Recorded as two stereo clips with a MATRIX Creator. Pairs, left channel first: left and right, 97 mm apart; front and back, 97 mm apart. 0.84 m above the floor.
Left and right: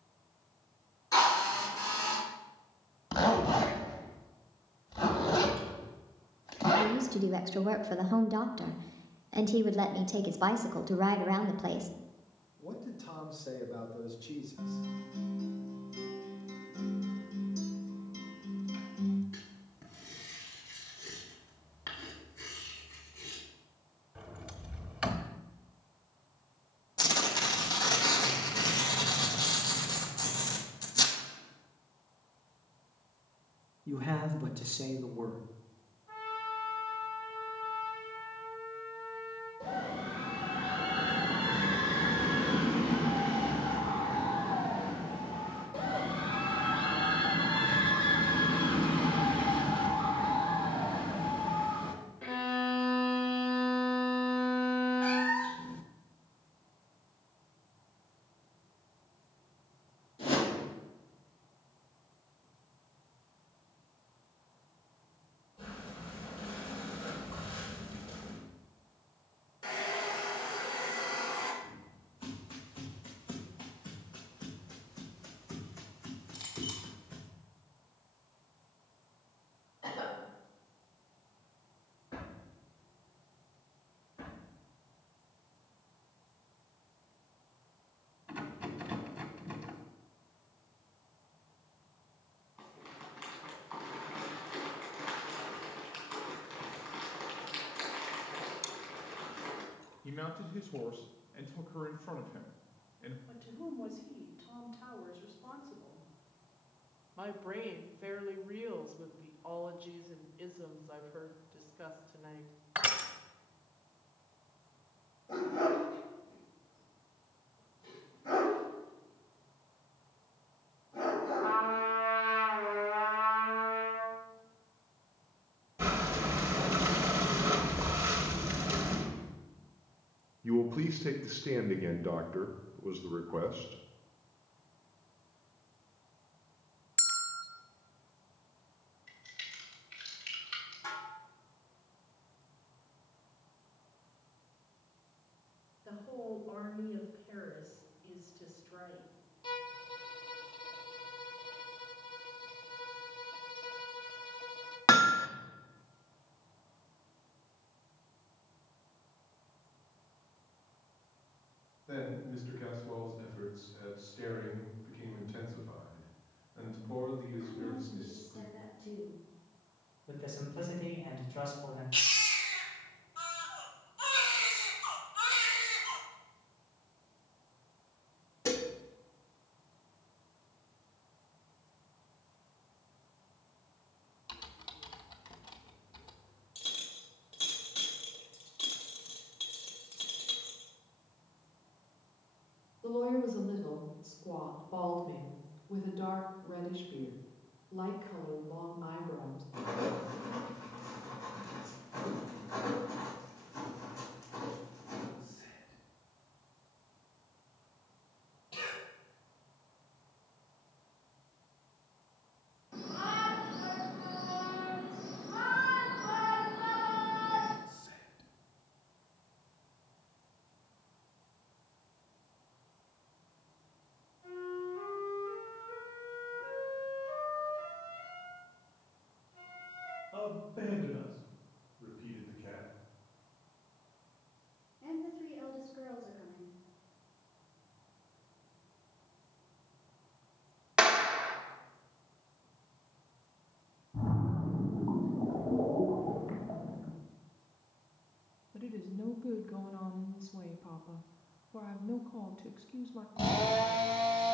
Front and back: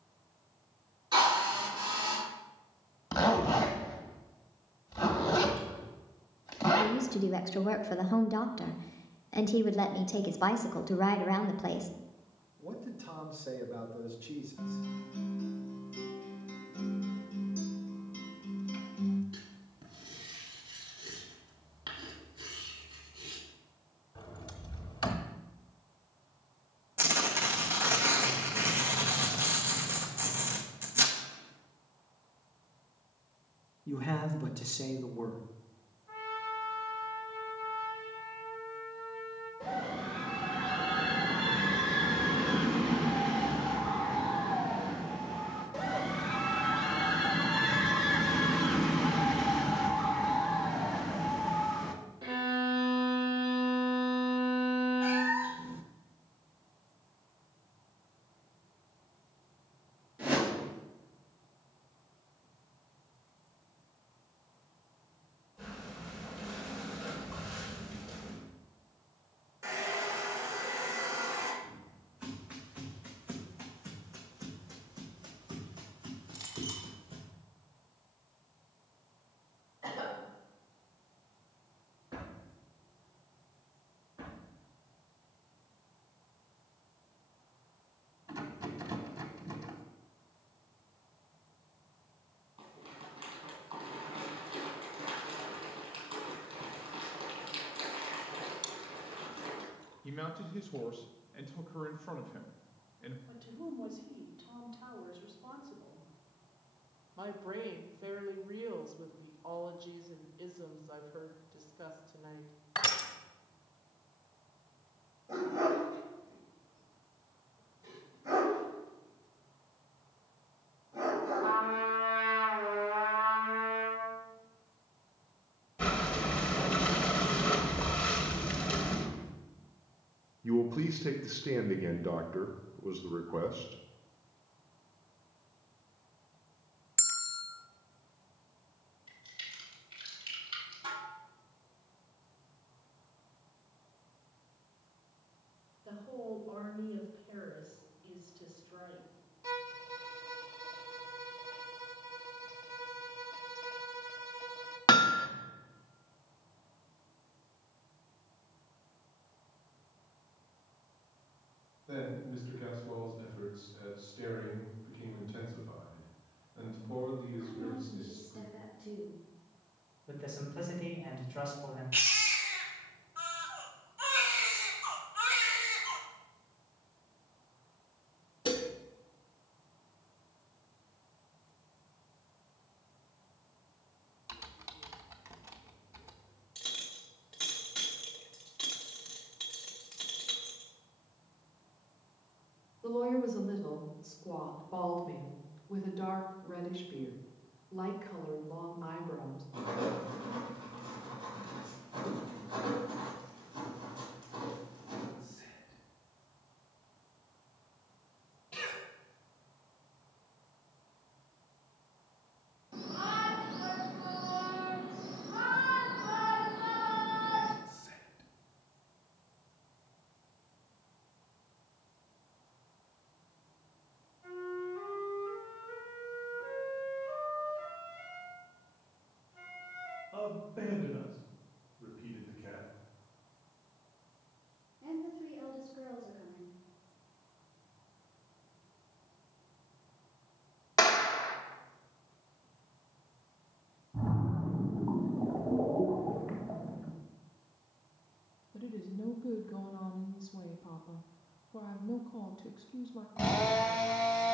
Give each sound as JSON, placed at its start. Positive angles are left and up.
{"t": 1.1, "sound": "a drill", "azimuth_deg": 140, "distance_m": 4.5}
{"t": 3.1, "sound": "a zipper", "azimuth_deg": 50, "distance_m": 1.4}
{"t": 6.7, "sound": "a woman speaking", "azimuth_deg": -45, "distance_m": 0.6}
{"t": 12.6, "sound": "a man speaking", "azimuth_deg": 125, "distance_m": 1.3}
{"t": 14.6, "sound": "a guitar", "azimuth_deg": -60, "distance_m": 1.2}
{"t": 19.3, "sound": "writing", "azimuth_deg": 150, "distance_m": 1.9}
{"t": 24.1, "sound": "a sliding door", "azimuth_deg": -15, "distance_m": 0.9}
{"t": 27.0, "sound": "tearing paper", "azimuth_deg": 120, "distance_m": 0.8}
{"t": 33.9, "sound": "a man speaking", "azimuth_deg": -40, "distance_m": 0.7}
{"t": 36.1, "sound": "a trumpet", "azimuth_deg": 120, "distance_m": 4.5}
{"t": 39.6, "sound": "a scream", "azimuth_deg": 85, "distance_m": 2.5}
{"t": 45.7, "sound": "a scream", "azimuth_deg": 85, "distance_m": 1.5}
{"t": 52.2, "sound": "a violin", "azimuth_deg": 160, "distance_m": 1.5}
{"t": 55.0, "sound": "a cat meowing", "azimuth_deg": 140, "distance_m": 0.5}
{"t": 60.2, "sound": "a whoosh", "azimuth_deg": 105, "distance_m": 4.0}
{"t": 65.6, "sound": "breathing", "azimuth_deg": 85, "distance_m": 3.5}
{"t": 69.6, "sound": "a hair dryer", "azimuth_deg": 125, "distance_m": 2.0}
{"t": 71.6, "sound": "footsteps", "azimuth_deg": 95, "distance_m": 3.0}
{"t": 76.3, "sound": "a clink", "azimuth_deg": 130, "distance_m": 1.3}
{"t": 79.8, "sound": "a cough", "azimuth_deg": 125, "distance_m": 4.0}
{"t": 82.1, "sound": "a drawer", "azimuth_deg": 135, "distance_m": 4.5}
{"t": 88.3, "sound": "a rattle", "azimuth_deg": -160, "distance_m": 0.9}
{"t": 92.6, "sound": "a rattle", "azimuth_deg": 175, "distance_m": 3.0}
{"t": 98.6, "sound": "chewing", "azimuth_deg": -145, "distance_m": 0.6}
{"t": 100.0, "sound": "a man speaking", "azimuth_deg": 75, "distance_m": 0.7}
{"t": 103.3, "sound": "a woman speaking", "azimuth_deg": 150, "distance_m": 2.5}
{"t": 107.2, "sound": "a woman speaking", "azimuth_deg": -160, "distance_m": 0.9}
{"t": 112.8, "sound": "crushing", "azimuth_deg": -20, "distance_m": 0.9}
{"t": 115.3, "sound": "a dog barking", "azimuth_deg": 130, "distance_m": 2.0}
{"t": 121.4, "sound": "a trumpet", "azimuth_deg": 145, "distance_m": 2.0}
{"t": 125.8, "sound": "breathing", "azimuth_deg": -60, "distance_m": 1.0}
{"t": 130.4, "sound": "a man speaking", "azimuth_deg": -140, "distance_m": 0.6}
{"t": 137.0, "sound": "a bell", "azimuth_deg": 35, "distance_m": 0.7}
{"t": 139.1, "sound": "a crack", "azimuth_deg": 170, "distance_m": 2.0}
{"t": 140.8, "sound": "dishes clattering", "azimuth_deg": 150, "distance_m": 1.1}
{"t": 145.8, "sound": "a woman speaking", "azimuth_deg": 150, "distance_m": 2.5}
{"t": 149.4, "sound": "a violin", "azimuth_deg": 120, "distance_m": 0.6}
{"t": 154.9, "sound": "hammering", "azimuth_deg": 40, "distance_m": 0.6}
{"t": 161.9, "sound": "a man speaking", "azimuth_deg": 145, "distance_m": 3.5}
{"t": 167.4, "sound": "a woman speaking", "azimuth_deg": 105, "distance_m": 2.0}
{"t": 170.1, "sound": "a man speaking", "azimuth_deg": 100, "distance_m": 3.5}
{"t": 171.9, "sound": "a baby crying", "azimuth_deg": 115, "distance_m": 1.9}
{"t": 178.4, "sound": "dishes clattering", "azimuth_deg": 30, "distance_m": 0.7}
{"t": 184.3, "sound": "typing on a keyboard", "azimuth_deg": 120, "distance_m": 0.7}
{"t": 186.6, "sound": "a clink", "azimuth_deg": 85, "distance_m": 1.3}
{"t": 192.8, "sound": "a woman speaking", "azimuth_deg": 85, "distance_m": 2.5}
{"t": 199.5, "sound": "writing", "azimuth_deg": 150, "distance_m": 3.0}
{"t": 205.2, "sound": "whispering", "azimuth_deg": 125, "distance_m": 2.5}
{"t": 208.5, "sound": "a cough", "azimuth_deg": 75, "distance_m": 2.0}
{"t": 212.7, "sound": "a shout", "azimuth_deg": 145, "distance_m": 1.6}
{"t": 217.7, "sound": "whispering", "azimuth_deg": 65, "distance_m": 1.2}
{"t": 224.2, "sound": "a flute", "azimuth_deg": 105, "distance_m": 4.5}
{"t": 230.1, "sound": "a man speaking", "azimuth_deg": 115, "distance_m": 3.0}
{"t": 234.8, "sound": "a woman speaking", "azimuth_deg": 145, "distance_m": 2.0}
{"t": 240.8, "sound": "a clap", "azimuth_deg": -15, "distance_m": 0.8}
{"t": 243.9, "sound": "a splash", "azimuth_deg": 110, "distance_m": 1.7}
{"t": 248.5, "sound": "a woman speaking", "azimuth_deg": 25, "distance_m": 0.6}
{"t": 253.2, "sound": "a drill", "azimuth_deg": 75, "distance_m": 3.0}